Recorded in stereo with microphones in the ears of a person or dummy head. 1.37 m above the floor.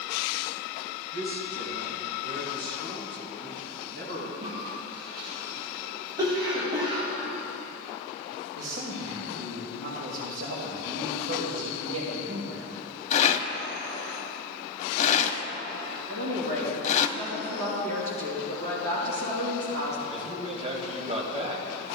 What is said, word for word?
This gentleman, very strong to me, never. The same who models himself and shows to create a human. At any rate, I have a lot here to do, but I got to somebody's house. Who may have you got back?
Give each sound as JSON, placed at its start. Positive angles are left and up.
{"t": 1.1, "sound": "a man speaking", "side_deg": -55, "distance_m": 3.5}
{"t": 4.4, "sound": "a cough", "side_deg": -25, "distance_m": 1.6}
{"t": 8.6, "sound": "a man speaking", "side_deg": -70, "distance_m": 2.0}
{"t": 13.1, "sound": "a rattle", "side_deg": 40, "distance_m": 0.8}
{"t": 16.1, "sound": "a woman speaking", "side_deg": -80, "distance_m": 3.0}
{"t": 20.1, "sound": "a man speaking", "side_deg": -35, "distance_m": 2.0}